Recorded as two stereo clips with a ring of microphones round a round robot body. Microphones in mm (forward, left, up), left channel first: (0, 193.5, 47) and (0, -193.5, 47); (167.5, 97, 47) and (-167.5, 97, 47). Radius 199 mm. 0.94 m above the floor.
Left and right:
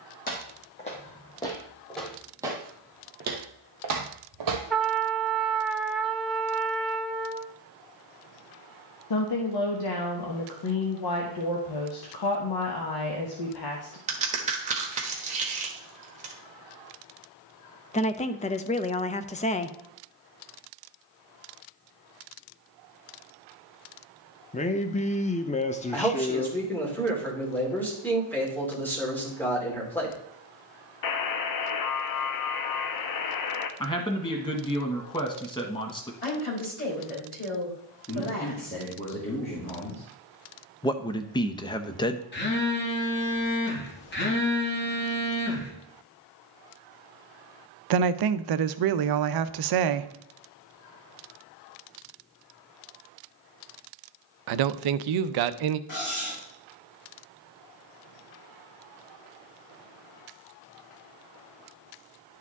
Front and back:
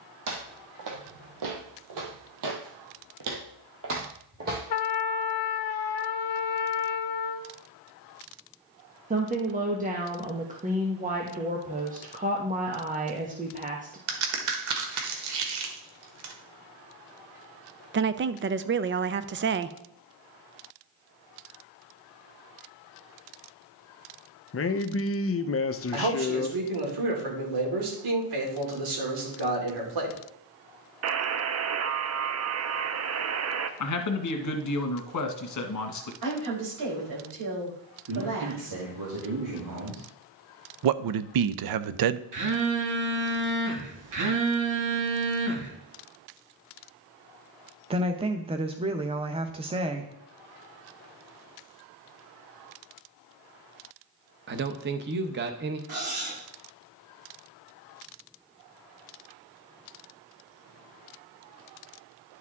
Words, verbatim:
Something low down on the clean white doorpost caught my eye as we passed. Then I think that is really all I have to say. Maybe Master I hope she is reaping the fruit of her good labors, being faithful to the service of God in her place. I happen to be a good deal in request, he said modestly. I have come to stay with them till the last. Said it was an illusion, Holmes. What would it be to have the dead? Then I think that is really all I have to say. I don't think you've got any...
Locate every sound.
0.3 s footsteps: 155° left, 2.5 m; by 4.6 s 115° right, 1.6 m
4.7 s a trumpet: straight ahead, 0.7 m
9.1 s a woman speaking: 115° left, 1.3 m
14.1 s a crack: 160° right, 1.3 m
17.9 s a woman speaking: 150° left, 0.6 m
24.5 s a man speaking: 25° left, 0.8 m
25.9 s a man speaking: 175° left, 2.5 m
31.0 s a buzzer: 130° left, 0.7 m
33.8 s a man speaking: 15° left, 1.6 m
36.2 s a woman speaking: 155° left, 4.5 m
38.1 s a man speaking: 165° left, 2 m
40.8 s a man speaking: 170° left, 0.6 m
42.3 s a phone buzzing: 155° left, 1.9 m
47.9 s a woman speaking: 110° right, 0.6 m
54.5 s a man speaking: 120° right, 0.5 m
55.9 s cutlery clinking: 135° left, 4.5 m